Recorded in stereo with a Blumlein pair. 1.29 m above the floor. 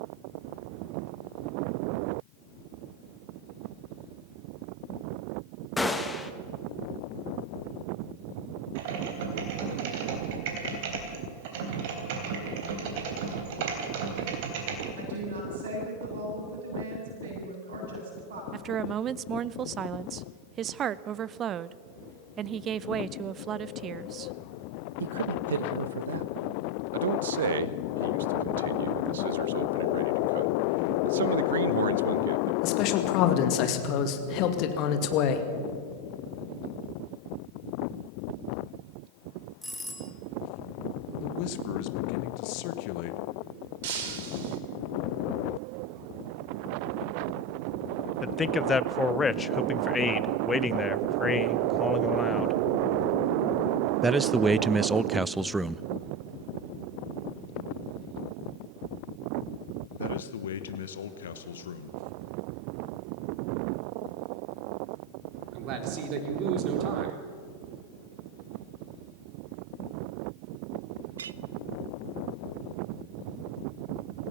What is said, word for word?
After a moment's mournful silence, his heart overflowed, and he gave way to a flood of tears. He couldn't pity her for that. I don't say, he used to continue, the scissors open and ready to cut, that some of the greenhorns won't get them. A special providence, I suppose, helped it on its way. The whisper is beginning to circulate. And think of that poor wretch hoping for aid, waiting there, praying, calling aloud. That is the way to Miss Oldcastle's room. That is the way to Miss Oldcastle's room. I'm glad to see that you lose no time.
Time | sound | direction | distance
5.8 | a gunshot | 10° left | 1.6 m
8.8 | typing on a keyboard | 50° right | 3.5 m
15.0 | a woman speaking | 60° right | 8 m
18.5 | a woman speaking | 25° right | 0.7 m
25.0 | a man speaking | 65° right | 1.2 m
26.9 | a man speaking | 60° right | 0.9 m
32.6 | a man speaking | 40° left | 2 m
39.6 | a doorbell | 5° left | 1.9 m
41.2 | a man speaking | 45° left | 1.3 m
43.8 | breaking glass | 55° right | 2.5 m
48.2 | a man speaking | 15° left | 0.6 m
54.0 | a man speaking | 10° right | 0.6 m
60.0 | a man speaking | 60° left | 1.4 m
65.5 | a man speaking | 35° right | 3.5 m
71.2 | a clink | 65° right | 0.5 m